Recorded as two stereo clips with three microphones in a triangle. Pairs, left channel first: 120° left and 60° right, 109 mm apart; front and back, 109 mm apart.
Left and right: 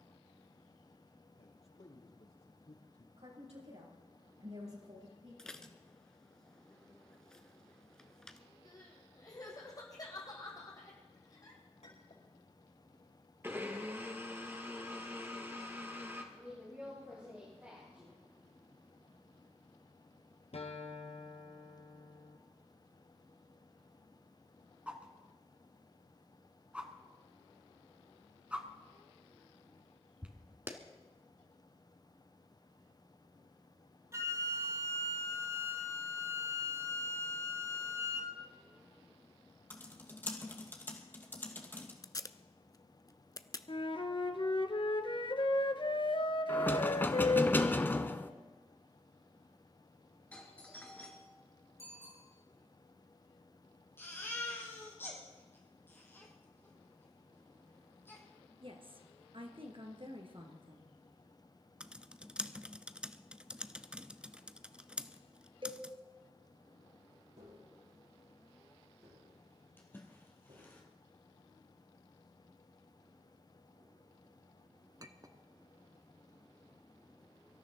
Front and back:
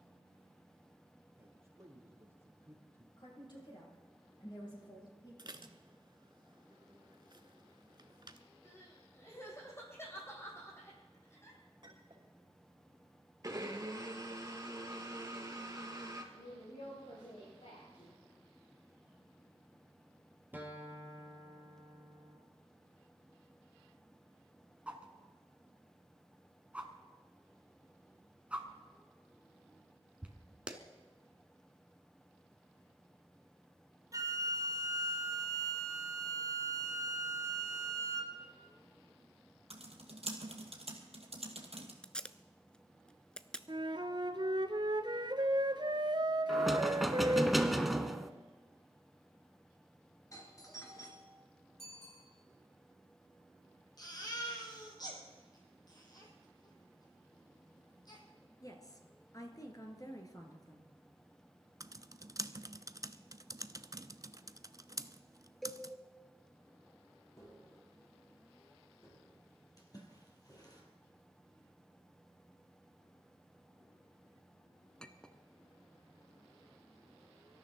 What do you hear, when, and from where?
1.4 s a man speaking: 115° left, 4 m; by 3.1 s 120° left, 5 m
3.2 s a woman speaking: 45° right, 5.5 m
5.4 s dishes clattering: 160° right, 1.0 m
8.7 s crying: 65° left, 3 m
11.8 s a clink: 135° left, 6 m
13.4 s a blender: 125° right, 2.5 m
16.3 s a woman speaking: 15° left, 5.5 m
20.5 s a guitar: 110° left, 2.0 m
24.9 s a whoosh: 120° right, 1.6 m
30.7 s a clap: 110° right, 1.2 m
34.1 s a flute: 125° right, 1.4 m
39.7 s typing on a keyboard: 170° right, 2 m
42.0 s tape being pulled: 75° left, 0.6 m
43.7 s a flute: 145° left, 0.9 m
46.5 s knocking: 90° left, 0.8 m
50.3 s a doorbell: 45° left, 2.5 m
51.8 s a bicycle bell: straight ahead, 7.5 m
54.0 s a baby crying: 50° left, 3.5 m
58.6 s a woman speaking: 50° right, 2.5 m
61.8 s typing on a keyboard: 135° right, 0.5 m
65.6 s a cowbell: 90° right, 2 m
67.4 s tapping: 65° right, 3.5 m
69.8 s a splash: 50° left, 3 m
75.0 s a clink: 80° right, 0.9 m